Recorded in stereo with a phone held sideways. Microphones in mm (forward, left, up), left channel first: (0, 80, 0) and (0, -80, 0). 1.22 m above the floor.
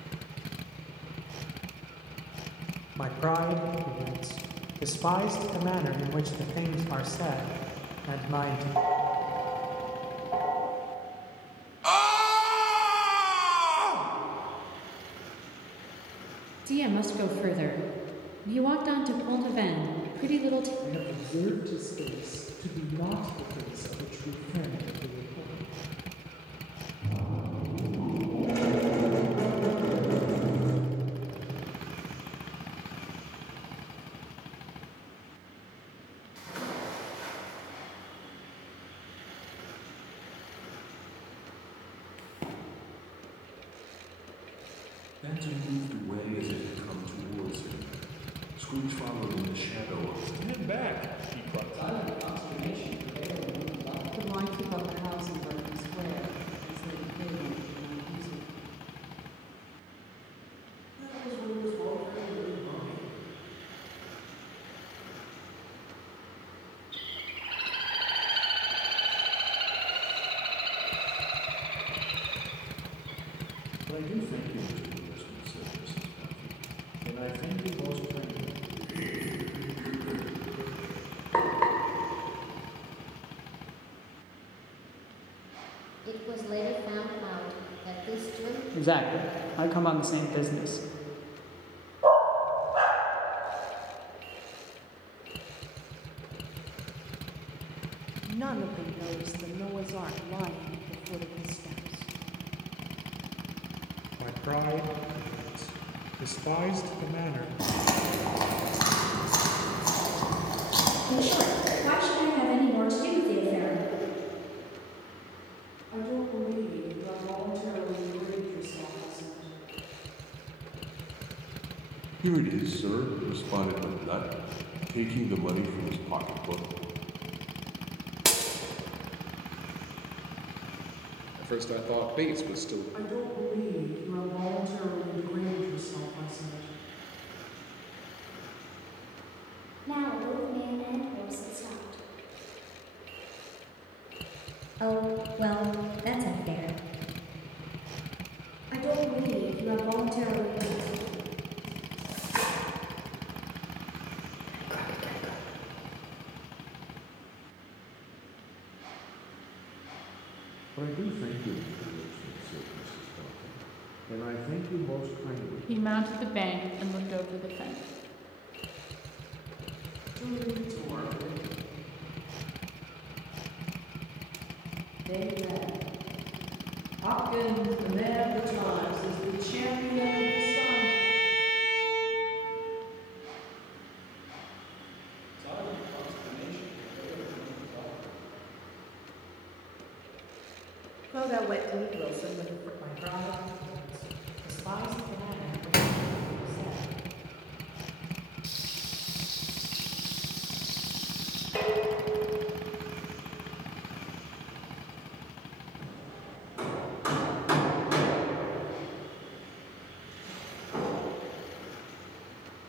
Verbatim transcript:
My pride, he writes, despised the manner in which the things are said, and might. Dia must go further. He walked on to Pont-Aven, a pretty little town. I have observed his face to be not the face of a true friend of the Republic. Danton moved away as it had come towards him. Scrooge followed in the shadow of him. Stand back, she cried. Silent consternation prevailed. The why keep up the house in Berkeley Square as they became uneasy. That was when he was walking with mommy. But I do thank you. And I thank you most kindly. It was later found out that this German... Exactly. I come on the same business. None of them noticed the Noah's Ark lying at the foot of his steps. My pride despised the manner. In short, why should I have any more to do with the affair? I don't believe you have voluntarily relieved yourself, Senator. Here it is, sir, responded McNutt, taking the money from his pocketbook. At first I thought Bates was still... I don't believe you have voluntarily degraded yourself, I said. Now both man and horse had stopped. Oh, well, that's unfair. I don't believe you have voluntarily degraded. But I do thank you for your Missus Dalton, and I thank you most kindly. He mounted the bank and looked over the fence. They read, Hopkins, the man of the times, is the champion of the sun. Silent consternation. Throw that wet meat, Wilson, with my bride. Despise the manner in which you said.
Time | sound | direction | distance
3.0 | a man speaking | 25° left (ahead or behind) | 0.6 m
8.8 | a bell | 20° right (ahead or behind) | 1.5 m
11.8 | a scream | 5° right (ahead or behind) | 0.8 m
16.7 | a woman speaking | 65° right (ahead or behind) | 0.7 m
20.8 | a woman speaking | 70° left (ahead or behind) | 0.6 m
27.0 | a splash | 25° left (ahead or behind) | 3 m
28.5 | a squeak | 20° left (ahead or behind) | 1.2 m
36.4 | a splash | 5° right (ahead or behind) | 2 m
42.2 | a crack | 55° right (ahead or behind) | 0.8 m
45.2 | a man speaking | 30° right (ahead or behind) | 1.0 m
50.2 | a man speaking | 50° right (ahead or behind) | 0.7 m
51.7 | a man speaking | 55° left (ahead or behind) | 2 m
54.2 | a woman speaking | 15° right (ahead or behind) | 1.2 m
61.0 | a man speaking | 75° right (ahead or behind) | 2.0 m
66.9 | a bird | 30° right (ahead or behind) | 0.6 m
73.9 | a man speaking | 35° left (ahead or behind) | 1.1 m
78.8 | laughter | 20° right (ahead or behind) | 1.2 m
81.3 | frying | 10° left (ahead or behind) | 1.5 m
86.0 | a woman speaking | 25° right (ahead or behind) | 1.3 m
88.7 | a woman speaking | 30° left (ahead or behind) | 0.6 m
92.0 | a dog barking | 35° right (ahead or behind) | 1.5 m
98.3 | a woman speaking | 10° right (ahead or behind) | 0.6 m
104.2 | a man speaking | 75° left (ahead or behind) | 0.5 m
107.6 | chewing | 25° left (ahead or behind) | 1.1 m
111.1 | a woman speaking | 75° left (ahead or behind) | 2 m
115.9 | a woman speaking | 45° left (ahead or behind) | 2.5 m
122.2 | a man speaking | 40° right (ahead or behind) | 0.7 m
128.2 | breaking glass | 5° right (ahead or behind) | 0.9 m
131.4 | a man speaking | 75° right (ahead or behind) | 0.5 m
132.9 | a woman speaking | 10° left (ahead or behind) | 3 m
139.9 | a woman speaking | 30° right (ahead or behind) | 1.7 m
144.8 | a woman speaking | 65° right (ahead or behind) | 0.9 m
148.7 | a woman speaking | 80° right | 1.3 m
150.6 | a drawer | 15° right (ahead or behind) | 2.5 m
154.5 | whispering | 55° left (ahead or behind) | 0.7 m
160.8 | a man speaking | 15° left (ahead or behind) | 0.6 m
165.7 | a woman speaking | 5° left (ahead or behind) | 0.7 m
170.2 | a man speaking | 5° right (ahead or behind) | 1.6 m
175.1 | a woman speaking | 70° right (ahead or behind) | 1.1 m
180.0 | a violin | 80° left | 1.1 m
185.4 | a man speaking | 60° right (ahead or behind) | 1.9 m
191.1 | a woman speaking | 10° right (ahead or behind) | 1.1 m
192.8 | a man speaking | 25° right (ahead or behind) | 1.6 m
195.7 | a gunshot | 70° left (ahead or behind) | 0.6 m
198.4 | frying | 85° left | 1.5 m
201.6 | dishes clattering | 10° left (ahead or behind) | 1.2 m
205.8 | hammering | 15° right (ahead or behind) | 2.5 m